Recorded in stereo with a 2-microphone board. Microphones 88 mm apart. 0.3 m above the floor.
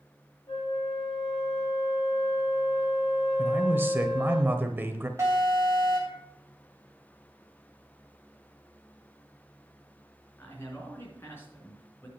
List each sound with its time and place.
0.5 s a flute: 75° left (ahead or behind), 4 m
3.4 s a man speaking: 20° right (ahead or behind), 1.1 m
5.2 s an alarm: 30° right (ahead or behind), 2.5 m
10.4 s a man speaking: 25° left (ahead or behind), 3.5 m